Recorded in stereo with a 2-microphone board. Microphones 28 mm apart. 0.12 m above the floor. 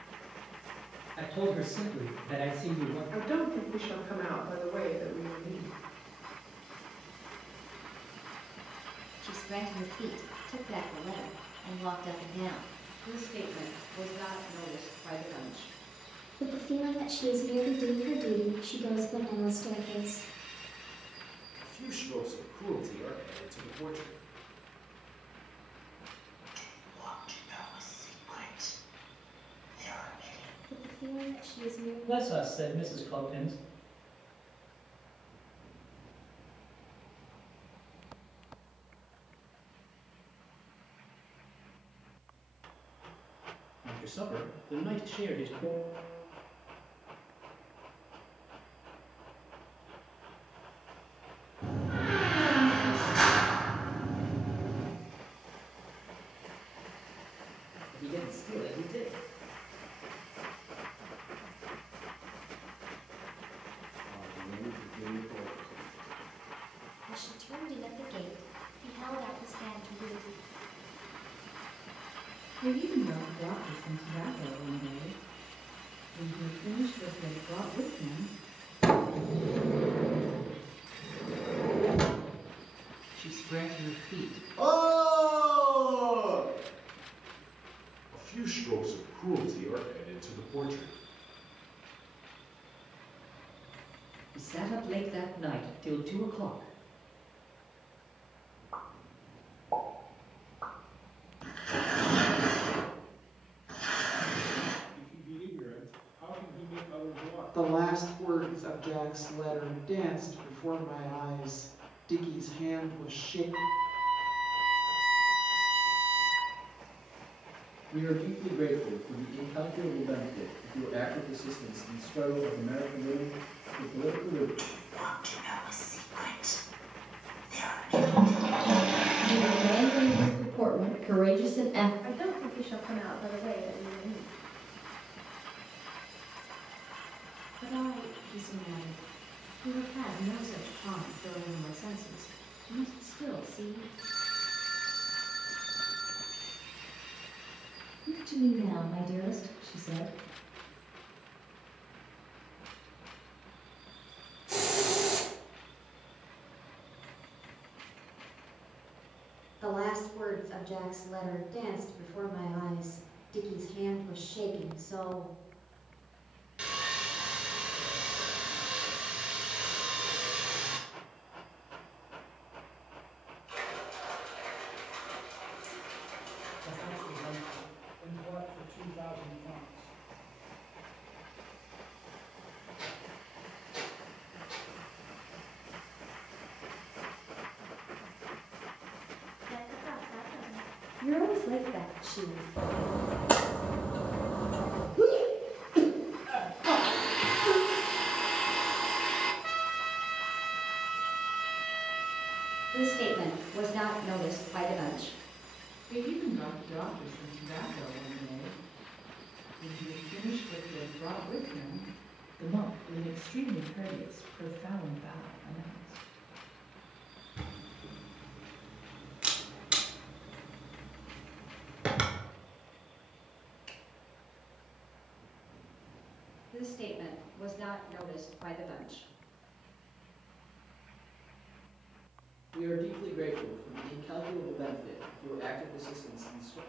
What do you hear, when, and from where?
1.2 s a man speaking: 15° right (ahead or behind), 1.5 m
3.1 s a woman speaking: 20° left (ahead or behind), 2 m
9.2 s a woman speaking: centre (ahead or behind), 1.2 m
13.1 s a woman speaking: 20° right (ahead or behind), 1.2 m
16.4 s a woman speaking: 10° left (ahead or behind), 1.5 m
21.6 s a man speaking: 15° right (ahead or behind), 1.2 m
26.5 s whispering: centre (ahead or behind), 1.4 m
30.7 s a woman speaking: centre (ahead or behind), 1.5 m
32.1 s a man speaking: 30° left (ahead or behind), 2 m
43.8 s a man speaking: 5° right (ahead or behind), 1.4 m
45.6 s a piano: centre (ahead or behind), 1.3 m
51.6 s a door slam: 15° left (ahead or behind), 1.1 m
57.9 s a man speaking: 5° right (ahead or behind), 2.0 m
64.1 s a man speaking: 20° right (ahead or behind), 1.4 m
67.1 s a woman speaking: 10° right (ahead or behind), 1.1 m
72.6 s a woman speaking: 35° right (ahead or behind), 2 m
78.8 s a sliding door: 25° left (ahead or behind), 0.6 m
83.2 s a woman speaking: 25° right (ahead or behind), 1.4 m
84.6 s a shout: 20° right (ahead or behind), 1.1 m
88.1 s a man speaking: 20° right (ahead or behind), 1.1 m
94.3 s a man speaking: 10° right (ahead or behind), 1.6 m
98.7 s a pop: 75° right (ahead or behind), 1.3 m
101.4 s tearing paper: 40° left (ahead or behind), 1.4 m
105.0 s a man speaking: 30° left (ahead or behind), 2 m
107.5 s a woman speaking: 30° left (ahead or behind), 1.1 m
113.5 s a trumpet: 40° right (ahead or behind), 0.7 m
117.9 s a man speaking: 20° right (ahead or behind), 2.0 m
124.6 s whispering: 35° left (ahead or behind), 1.5 m
127.9 s a toilet flushing: 35° right (ahead or behind), 0.8 m
129.3 s a woman speaking: 5° left (ahead or behind), 1.8 m
132.0 s a woman speaking: 20° left (ahead or behind), 1.9 m
137.6 s a woman speaking: 25° right (ahead or behind), 2.0 m
144.0 s a phone ringing: 10° left (ahead or behind), 0.6 m
148.1 s a woman speaking: 30° right (ahead or behind), 1.8 m
154.5 s a hiss: 15° right (ahead or behind), 1.5 m
159.6 s a woman speaking: 30° left (ahead or behind), 1.4 m
166.6 s sawing: 45° right (ahead or behind), 0.8 m
173.5 s a splash: 30° left (ahead or behind), 1.9 m
176.6 s a man speaking: 55° right (ahead or behind), 2 m
182.8 s a whoosh: 25° right (ahead or behind), 1.7 m
189.5 s a woman speaking: 25° right (ahead or behind), 1.2 m
191.0 s a woman speaking: 15° right (ahead or behind), 1.6 m
192.6 s a splash: 80° left, 0.7 m
195.0 s a shout: 25° right (ahead or behind), 1.1 m
196.6 s a blender: 25° left (ahead or behind), 0.6 m
199.4 s a trumpet: 15° left (ahead or behind), 0.5 m
202.7 s a woman speaking: 25° right (ahead or behind), 1.3 m
205.9 s a woman speaking: 30° left (ahead or behind), 1.6 m
212.4 s a woman speaking: 35° left (ahead or behind), 1.7 m
217.4 s a camera shutter: 45° right (ahead or behind), 0.9 m
223.7 s a finger snap: 30° left (ahead or behind), 1.1 m
226.5 s a woman speaking: 30° left (ahead or behind), 1.3 m
232.5 s a man speaking: 15° right (ahead or behind), 1.4 m